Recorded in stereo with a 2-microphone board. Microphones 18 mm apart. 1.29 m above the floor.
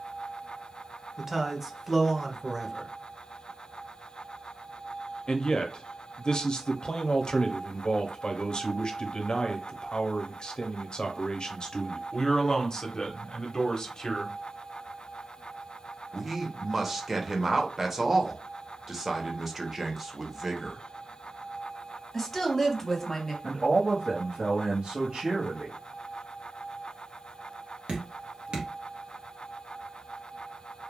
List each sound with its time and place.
1.2 s a man speaking: 10° right (ahead or behind), 0.6 m
5.3 s a man speaking: 55° left (ahead or behind), 0.6 m
12.1 s a man speaking: 40° left (ahead or behind), 0.7 m
16.1 s a man speaking: 20° right (ahead or behind), 0.7 m
22.1 s a woman speaking: 10° left (ahead or behind), 0.9 m
23.4 s a man speaking: 55° right (ahead or behind), 0.8 m
27.9 s dripping: 70° right (ahead or behind), 0.8 m